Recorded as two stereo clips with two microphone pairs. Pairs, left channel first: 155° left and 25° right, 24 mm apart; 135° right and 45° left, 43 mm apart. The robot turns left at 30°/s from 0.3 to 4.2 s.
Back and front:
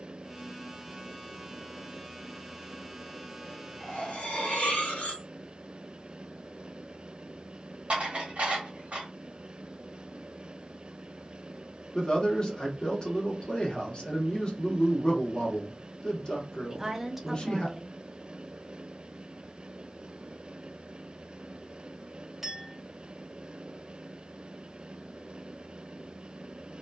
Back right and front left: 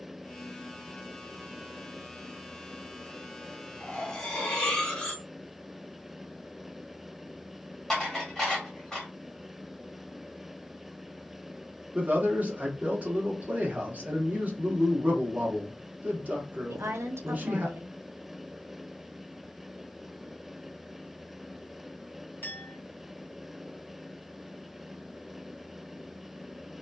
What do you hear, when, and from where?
3.8 s cutlery clinking: 165° left, 1.4 m; by 5.2 s 155° left, 1.4 m
7.9 s dishes clattering: 60° right, 1.3 m
11.9 s a man speaking: 95° left, 0.9 m
16.7 s a woman speaking: 50° left, 0.5 m
22.4 s a clink: 110° right, 1.3 m